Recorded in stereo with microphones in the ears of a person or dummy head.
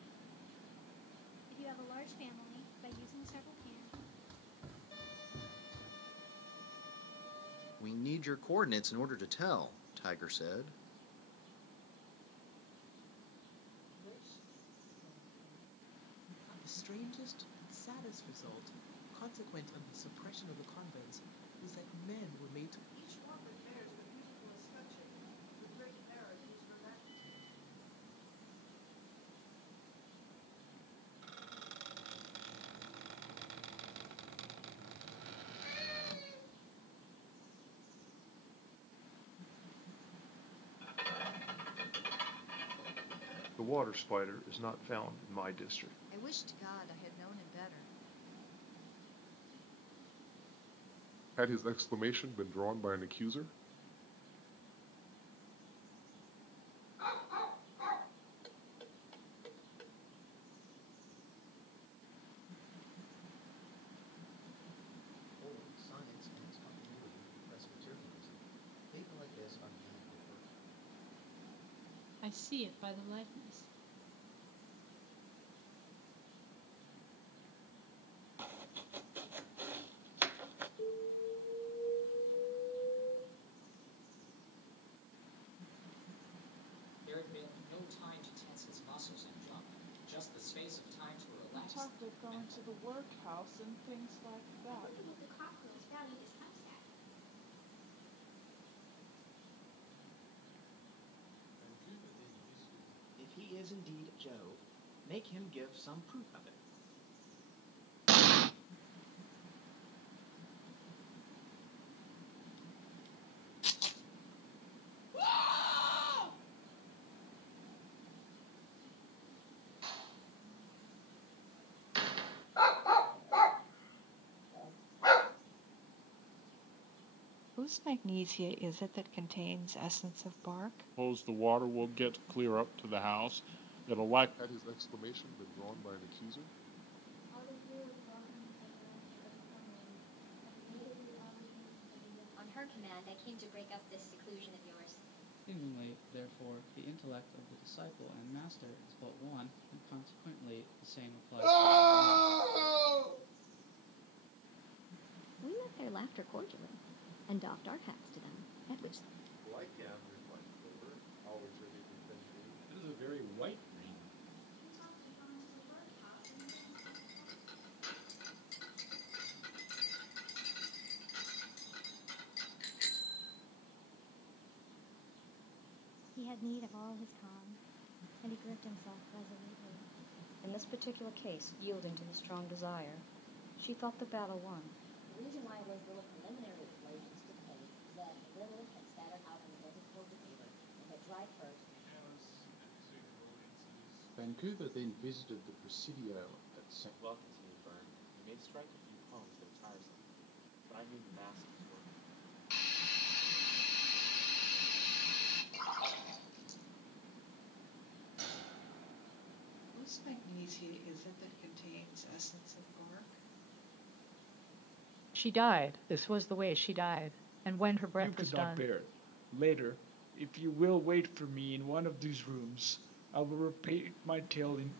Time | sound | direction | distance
1.5 | a woman speaking | 40° left (ahead or behind) | 1.2 m
2.9 | running footsteps | 20° right (ahead or behind) | 5 m
4.9 | a violin | 25° left (ahead or behind) | 7.5 m
7.8 | a man speaking | 65° left (ahead or behind) | 0.7 m
14.0 | a woman speaking | 30° left (ahead or behind) | 6 m
16.6 | a woman speaking | 65° left (ahead or behind) | 1.1 m
22.9 | a woman speaking | 70° left (ahead or behind) | 9.5 m
27.1 | a microwave | 40° left (ahead or behind) | 9 m
31.2 | a squeak | 75° right (ahead or behind) | 3.5 m
35.3 | a cat meowing | 50° left (ahead or behind) | 7.5 m
40.8 | a rattle | 10° left (ahead or behind) | 3.5 m
43.6 | a man speaking | 10° left (ahead or behind) | 1.0 m
46.1 | a woman speaking | 70° left (ahead or behind) | 0.9 m
51.4 | a man speaking | 10° right (ahead or behind) | 0.9 m
57.0 | a dog barking | 75° left (ahead or behind) | 6 m
58.4 | dishes clattering | 10° left (ahead or behind) | 2.5 m
65.4 | a man speaking | 25° left (ahead or behind) | 6.5 m
72.2 | a woman speaking | 35° right (ahead or behind) | 1.1 m
78.4 | chopping | 10° right (ahead or behind) | 0.8 m
80.8 | an alarm | 60° left (ahead or behind) | 6.5 m
87.1 | a man speaking | 70° left (ahead or behind) | 8.5 m
91.5 | a woman speaking | 15° right (ahead or behind) | 1.2 m
94.7 | a woman speaking | 80° left | 4 m
101.6 | a man speaking | 40° left (ahead or behind) | 7.5 m
103.2 | a man speaking | centre (ahead or behind) | 2 m
108.1 | an explosion | 70° right (ahead or behind) | 0.8 m
113.6 | tearing paper | 35° left (ahead or behind) | 1.4 m
115.1 | a scream | 50° left (ahead or behind) | 1.7 m
119.8 | a door slam | 30° right (ahead or behind) | 1.9 m
122.6 | a dog barking | 20° left (ahead or behind) | 3 m
127.6 | a woman speaking | 10° right (ahead or behind) | 0.6 m
131.0 | a man speaking | 5° right (ahead or behind) | 0.6 m
134.4 | a man speaking | 20° left (ahead or behind) | 0.6 m
137.3 | a woman speaking | 25° left (ahead or behind) | 8 m
142.4 | a woman speaking | 10° left (ahead or behind) | 5 m
145.5 | a man speaking | 45° left (ahead or behind) | 1.3 m
151.4 | a scream | 40° right (ahead or behind) | 4.5 m
155.4 | a woman speaking | 25° left (ahead or behind) | 0.5 m
159.4 | a man speaking | 20° right (ahead or behind) | 5.5 m
162.7 | a man speaking | 75° right (ahead or behind) | 1.9 m
164.6 | a woman speaking | 85° left | 9.5 m
166.2 | cutlery clinking | 75° left (ahead or behind) | 6.5 m
172.6 | a bicycle bell | 65° left (ahead or behind) | 5 m
176.2 | a woman speaking | 10° left (ahead or behind) | 0.6 m
180.4 | a woman speaking | 15° left (ahead or behind) | 1.0 m
185.1 | a woman speaking | 15° left (ahead or behind) | 5 m
191.7 | a man speaking | 55° left (ahead or behind) | 9 m
194.2 | a man speaking | 20° right (ahead or behind) | 1.4 m
197.0 | a man speaking | 20° right (ahead or behind) | 3.5 m
202.5 | a hiss | 55° left (ahead or behind) | 2.0 m
205.5 | a splash | 50° left (ahead or behind) | 6.5 m
208.2 | a gunshot | 70° right (ahead or behind) | 3.5 m
209.8 | a woman speaking | 65° left (ahead or behind) | 4.5 m
215.2 | a woman speaking | 10° right (ahead or behind) | 0.5 m
218.0 | a man speaking | 40° right (ahead or behind) | 1.2 m